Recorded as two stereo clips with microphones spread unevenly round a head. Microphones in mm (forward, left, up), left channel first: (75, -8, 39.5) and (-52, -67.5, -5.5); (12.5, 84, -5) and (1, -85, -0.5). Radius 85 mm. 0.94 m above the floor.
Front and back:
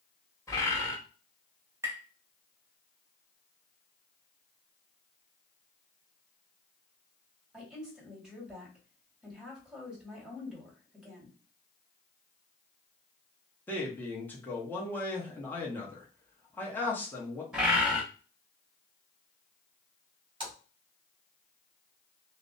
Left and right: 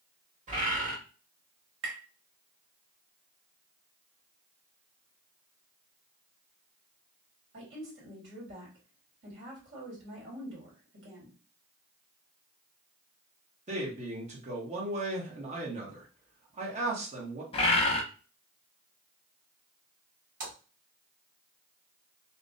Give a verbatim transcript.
I instantly drew back and half closed my own door again. They being to go one way and I another. I asked them what...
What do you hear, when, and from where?
0.5 s a bird: 55° right, 1.4 m
1.8 s tapping: 80° right, 0.9 m
7.5 s a woman speaking: 75° right, 1.7 m
13.7 s a man speaking: 70° right, 0.9 m
17.5 s a bird: 140° left, 0.6 m
20.4 s a splash: 125° right, 1.3 m